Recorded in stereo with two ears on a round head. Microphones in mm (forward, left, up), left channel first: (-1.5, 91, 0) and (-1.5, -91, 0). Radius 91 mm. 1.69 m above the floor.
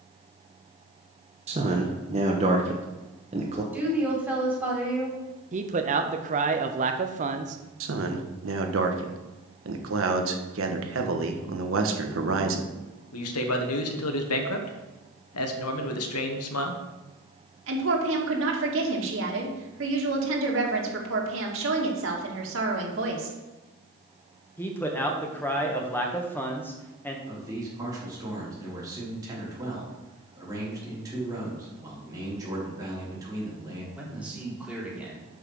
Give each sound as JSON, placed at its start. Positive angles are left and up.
{"t": 1.5, "sound": "a man speaking", "side_deg": -35, "distance_m": 1.3}
{"t": 3.7, "sound": "a woman speaking", "side_deg": -10, "distance_m": 4.0}
{"t": 5.5, "sound": "a man speaking", "side_deg": -35, "distance_m": 0.8}
{"t": 7.8, "sound": "a man speaking", "side_deg": -70, "distance_m": 1.4}
{"t": 13.1, "sound": "a man speaking", "side_deg": 85, "distance_m": 1.5}
{"t": 17.7, "sound": "a woman speaking", "side_deg": -70, "distance_m": 2.5}
{"t": 24.6, "sound": "a man speaking", "side_deg": 10, "distance_m": 1.4}
{"t": 27.3, "sound": "a man speaking", "side_deg": -20, "distance_m": 4.0}
{"t": 34.0, "sound": "a man speaking", "side_deg": -5, "distance_m": 3.5}